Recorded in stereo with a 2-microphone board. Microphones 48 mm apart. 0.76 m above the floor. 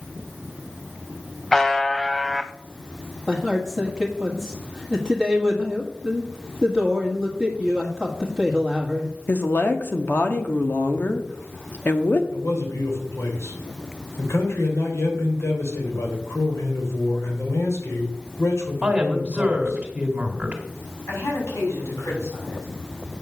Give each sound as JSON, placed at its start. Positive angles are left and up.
{"t": 1.5, "sound": "a buzzer", "side_deg": 15, "distance_m": 0.6}
{"t": 3.3, "sound": "a man speaking", "side_deg": -10, "distance_m": 1.5}
{"t": 9.3, "sound": "a woman speaking", "side_deg": 40, "distance_m": 1.2}
{"t": 12.3, "sound": "a man speaking", "side_deg": 80, "distance_m": 3.0}
{"t": 18.8, "sound": "a woman speaking", "side_deg": -30, "distance_m": 2.0}
{"t": 21.1, "sound": "a man speaking", "side_deg": 80, "distance_m": 6.5}